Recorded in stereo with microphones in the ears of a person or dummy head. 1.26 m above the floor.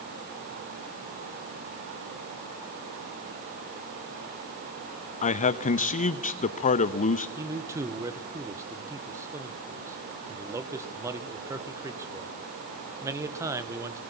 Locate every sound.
5.2 s a man speaking: 40° left (ahead or behind), 1.2 m
7.4 s a man speaking: 10° right (ahead or behind), 1.2 m